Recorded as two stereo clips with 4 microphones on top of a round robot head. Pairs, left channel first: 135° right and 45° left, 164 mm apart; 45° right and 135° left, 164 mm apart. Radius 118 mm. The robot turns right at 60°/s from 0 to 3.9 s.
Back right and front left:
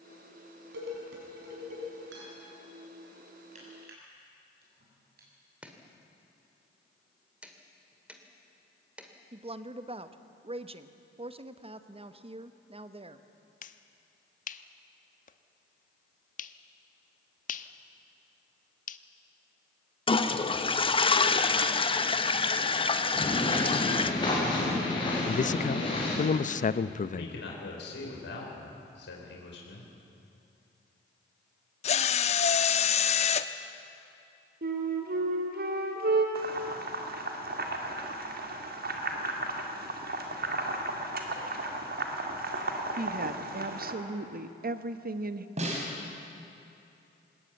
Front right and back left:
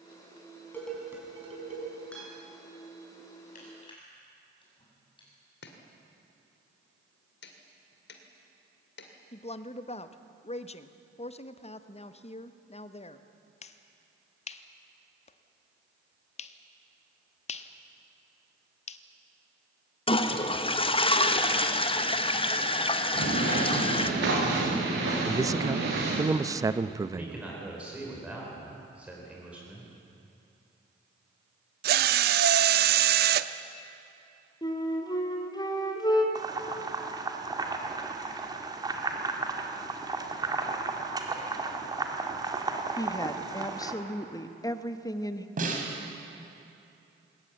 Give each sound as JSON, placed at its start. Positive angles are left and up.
{"t": 0.7, "sound": "dishes clattering", "azimuth_deg": 35, "distance_m": 6.0}
{"t": 2.1, "sound": "a guitar", "azimuth_deg": 40, "distance_m": 8.0}
{"t": 3.5, "sound": "crushing", "azimuth_deg": -5, "distance_m": 7.0}
{"t": 5.6, "sound": "chopping", "azimuth_deg": -40, "distance_m": 2.0}
{"t": 9.3, "sound": "a woman speaking", "azimuth_deg": -5, "distance_m": 1.1}
{"t": 13.6, "sound": "a finger snap", "azimuth_deg": -95, "distance_m": 0.8}
{"t": 20.1, "sound": "a toilet flushing", "azimuth_deg": -90, "distance_m": 1.2}
{"t": 23.1, "sound": "footsteps", "azimuth_deg": 155, "distance_m": 8.5}
{"t": 25.2, "sound": "a man speaking", "azimuth_deg": -160, "distance_m": 0.7}
{"t": 27.2, "sound": "a man speaking", "azimuth_deg": -140, "distance_m": 4.0}
{"t": 31.8, "sound": "a drill", "azimuth_deg": 170, "distance_m": 0.6}
{"t": 34.6, "sound": "a flute", "azimuth_deg": 20, "distance_m": 2.5}
{"t": 36.4, "sound": "boiling", "azimuth_deg": 70, "distance_m": 2.5}
{"t": 43.0, "sound": "a woman speaking", "azimuth_deg": 25, "distance_m": 1.1}
{"t": 45.6, "sound": "a snare drum", "azimuth_deg": 95, "distance_m": 4.0}